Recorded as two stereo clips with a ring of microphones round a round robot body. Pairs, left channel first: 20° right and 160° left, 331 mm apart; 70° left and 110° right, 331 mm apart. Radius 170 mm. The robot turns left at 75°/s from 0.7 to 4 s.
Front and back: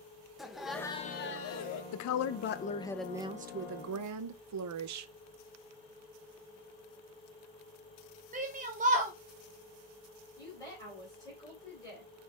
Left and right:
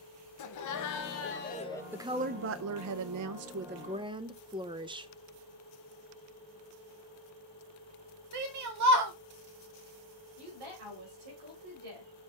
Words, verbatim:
The colored butler had announced with a grand flourish. Leave me alone! You bet I was tickled to death.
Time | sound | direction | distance
0.4 | laughter | 70° left | 1.3 m
1.9 | a woman speaking | 30° right | 0.6 m
8.3 | a shout | 140° right | 0.9 m
10.4 | a woman speaking | 100° right | 4 m